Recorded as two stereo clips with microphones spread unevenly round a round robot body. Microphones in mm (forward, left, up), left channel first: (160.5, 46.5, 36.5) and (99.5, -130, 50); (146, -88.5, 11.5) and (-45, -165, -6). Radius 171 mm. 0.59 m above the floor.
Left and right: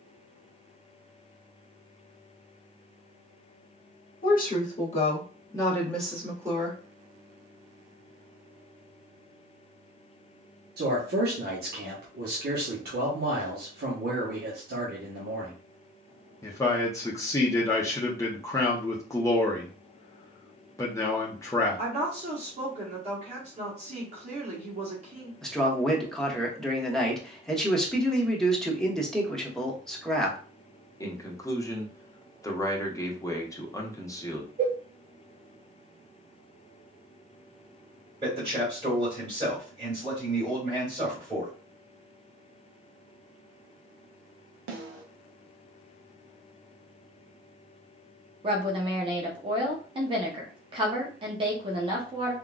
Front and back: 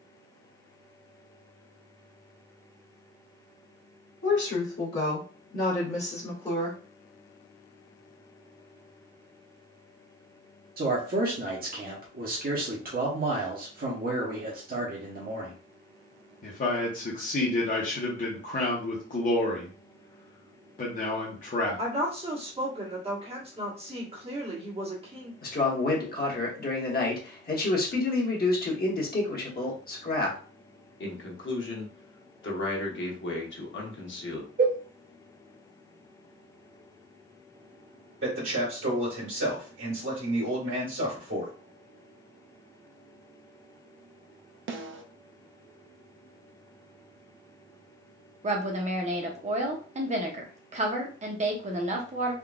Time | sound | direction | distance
4.2 | a woman speaking | 50° left | 1.9 m
10.8 | a man speaking | 135° right | 0.9 m
16.4 | a man speaking | 20° left | 0.8 m
21.8 | a woman speaking | 140° right | 1.4 m
25.4 | a man speaking | 10° right | 1.3 m
31.0 | a man speaking | straight ahead | 1.1 m
34.6 | a cowbell | 170° right | 1.5 m
38.2 | a man speaking | 175° left | 1.8 m
44.7 | a snare drum | 125° right | 0.6 m
48.4 | a woman speaking | 160° right | 0.7 m